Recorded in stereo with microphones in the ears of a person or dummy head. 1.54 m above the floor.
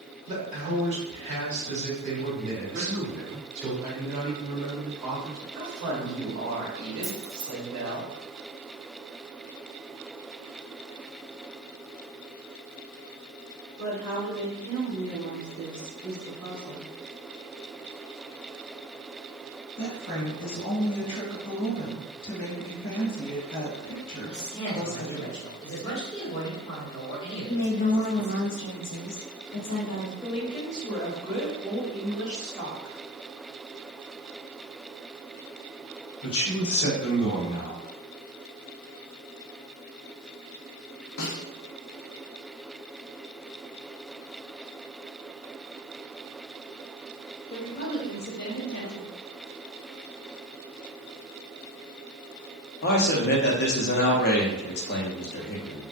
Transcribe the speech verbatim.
the hours pass as if they were minutes, till I do not even remember the coffee. How fun you are, Edith, said Belle. But how do they feel realize this is the puzzle? That frame is only a trick of the woman to make you fancy it at pictures. Yes, Mister Mitchell. Is it much the avoiding Pompano or any He made no more remonstrances, except that the Lincolns were of good old English stock. But she would set them going now. I submit that this is an outrage, exclaimed Mister Hickman.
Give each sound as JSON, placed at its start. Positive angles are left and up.
{"t": 0.3, "sound": "a man speaking", "side_deg": -40, "distance_m": 1.9}
{"t": 2.7, "sound": "a man speaking", "side_deg": -15, "distance_m": 1.2}
{"t": 5.5, "sound": "a woman speaking", "side_deg": -50, "distance_m": 1.1}
{"t": 7.0, "sound": "keys jangling", "side_deg": 5, "distance_m": 0.8}
{"t": 13.8, "sound": "a woman speaking", "side_deg": -40, "distance_m": 1.5}
{"t": 19.8, "sound": "a woman speaking", "side_deg": 85, "distance_m": 1.7}
{"t": 24.3, "sound": "a man speaking", "side_deg": 25, "distance_m": 1.5}
{"t": 27.5, "sound": "a woman speaking", "side_deg": 60, "distance_m": 1.0}
{"t": 30.2, "sound": "a woman speaking", "side_deg": -5, "distance_m": 1.5}
{"t": 36.2, "sound": "a man speaking", "side_deg": 70, "distance_m": 1.1}
{"t": 41.2, "sound": "a snare drum", "side_deg": 80, "distance_m": 0.6}
{"t": 47.5, "sound": "a woman speaking", "side_deg": 50, "distance_m": 0.9}
{"t": 52.8, "sound": "a man speaking", "side_deg": 50, "distance_m": 0.7}